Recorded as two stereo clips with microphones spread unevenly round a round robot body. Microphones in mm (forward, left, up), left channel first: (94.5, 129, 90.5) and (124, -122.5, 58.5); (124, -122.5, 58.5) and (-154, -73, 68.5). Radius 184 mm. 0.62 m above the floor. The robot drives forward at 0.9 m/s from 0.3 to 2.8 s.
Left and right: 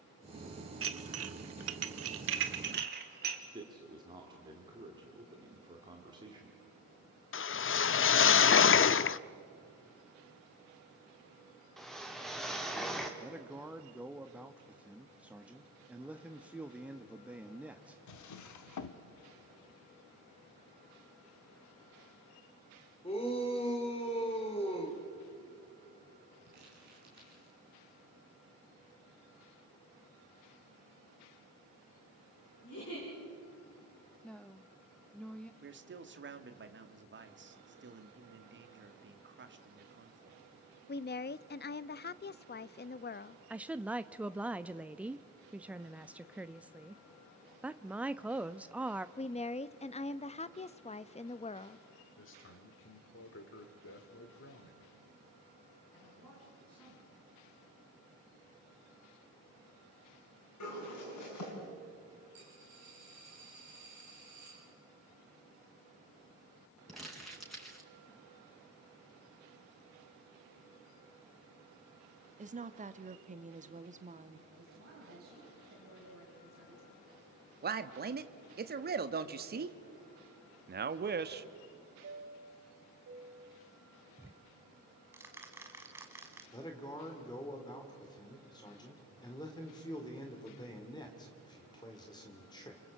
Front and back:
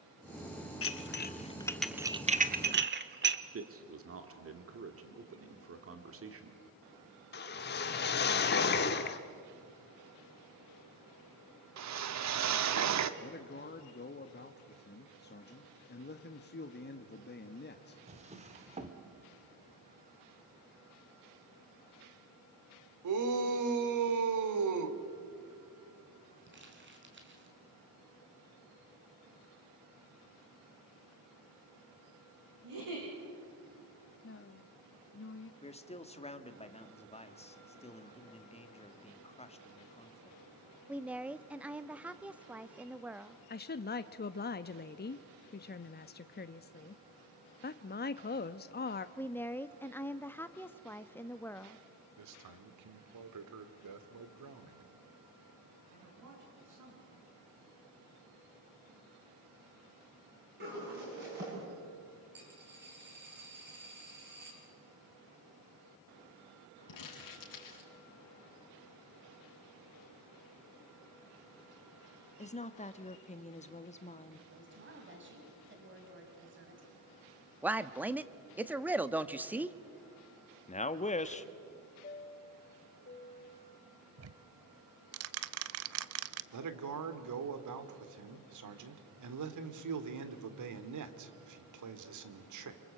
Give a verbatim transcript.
This was not an encouraged opening for a conversation. Let a guard go about with him, Sergeant, and let him feel the end of a bayonet. Ooh! No, nor yet. We're still surrounded by mountains of ice, still in imminent danger of being crushed in their conflict. We married, and I am the happiest wife in the world. I should like to oblige a lady, returned the master courteously, but my clothes are... We married, and I am the happiest wife in the world. This time it came upon bitter death by drowning. Is not that your opinion as well as mine? Why, blame it, it's a riddle, don't you see? Now wish. Let a guard go about with him, Sergeant, and let him feel the end of a bayonet if he plays us in the trick.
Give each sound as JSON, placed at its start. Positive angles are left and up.
{"t": 0.8, "sound": "dishes clattering", "azimuth_deg": -50, "distance_m": 1.3}
{"t": 3.5, "sound": "a man speaking", "azimuth_deg": -155, "distance_m": 1.9}
{"t": 7.3, "sound": "a whoosh", "azimuth_deg": 50, "distance_m": 0.6}
{"t": 11.8, "sound": "a whoosh", "azimuth_deg": -170, "distance_m": 1.3}
{"t": 13.2, "sound": "a man speaking", "azimuth_deg": -10, "distance_m": 1.2}
{"t": 18.1, "sound": "a drawer", "azimuth_deg": 100, "distance_m": 1.1}
{"t": 23.0, "sound": "a shout", "azimuth_deg": 170, "distance_m": 2.5}
{"t": 26.5, "sound": "crumpling", "azimuth_deg": -140, "distance_m": 4.5}
{"t": 32.6, "sound": "a giggle", "azimuth_deg": 155, "distance_m": 8.5}
{"t": 34.2, "sound": "a woman speaking", "azimuth_deg": 5, "distance_m": 1.1}
{"t": 35.6, "sound": "a man speaking", "azimuth_deg": -70, "distance_m": 1.6}
{"t": 40.9, "sound": "a woman speaking", "azimuth_deg": 85, "distance_m": 0.6}
{"t": 43.5, "sound": "a woman speaking", "azimuth_deg": -10, "distance_m": 0.6}
{"t": 49.2, "sound": "a woman speaking", "azimuth_deg": 55, "distance_m": 0.6}
{"t": 52.2, "sound": "a man speaking", "azimuth_deg": 145, "distance_m": 1.7}
{"t": 55.9, "sound": "a man speaking", "azimuth_deg": -175, "distance_m": 8.5}
{"t": 60.6, "sound": "a bird", "azimuth_deg": 105, "distance_m": 7.5}
{"t": 62.4, "sound": "a dropped coin", "azimuth_deg": -140, "distance_m": 8.0}
{"t": 66.9, "sound": "crumpling", "azimuth_deg": 5, "distance_m": 4.5}
{"t": 72.4, "sound": "a woman speaking", "azimuth_deg": -60, "distance_m": 1.2}
{"t": 74.5, "sound": "a woman speaking", "azimuth_deg": -140, "distance_m": 4.0}
{"t": 77.6, "sound": "a man speaking", "azimuth_deg": -105, "distance_m": 1.1}
{"t": 80.7, "sound": "a man speaking", "azimuth_deg": -65, "distance_m": 1.0}
{"t": 82.0, "sound": "a chime", "azimuth_deg": -65, "distance_m": 1.4}
{"t": 84.2, "sound": "ticking", "azimuth_deg": -170, "distance_m": 0.7}
{"t": 86.5, "sound": "a man speaking", "azimuth_deg": 175, "distance_m": 2.0}